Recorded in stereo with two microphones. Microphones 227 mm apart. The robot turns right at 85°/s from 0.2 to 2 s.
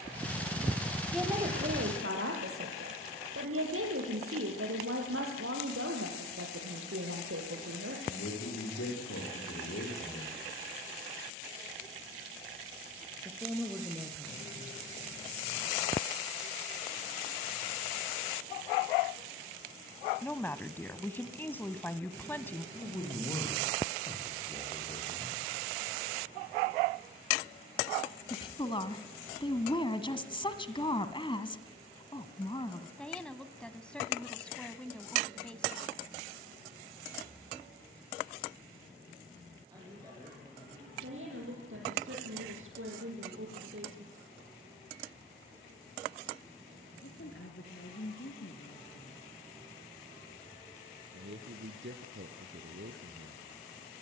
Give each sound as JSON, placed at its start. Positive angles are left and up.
{"t": 1.1, "sound": "a woman speaking", "azimuth_deg": 180, "distance_m": 6.5}
{"t": 8.1, "sound": "a man speaking", "side_deg": 85, "distance_m": 9.5}
{"t": 13.2, "sound": "a woman speaking", "side_deg": 0, "distance_m": 3.0}
{"t": 20.2, "sound": "a woman speaking", "side_deg": 10, "distance_m": 1.0}
{"t": 22.8, "sound": "a man speaking", "side_deg": 20, "distance_m": 6.5}
{"t": 28.3, "sound": "a woman speaking", "side_deg": 20, "distance_m": 1.7}
{"t": 33.0, "sound": "a woman speaking", "side_deg": 5, "distance_m": 1.1}
{"t": 39.7, "sound": "a man speaking", "side_deg": -15, "distance_m": 9.0}
{"t": 41.0, "sound": "a woman speaking", "side_deg": -60, "distance_m": 9.5}
{"t": 47.0, "sound": "a woman speaking", "side_deg": 60, "distance_m": 3.5}
{"t": 51.1, "sound": "a man speaking", "side_deg": -55, "distance_m": 2.5}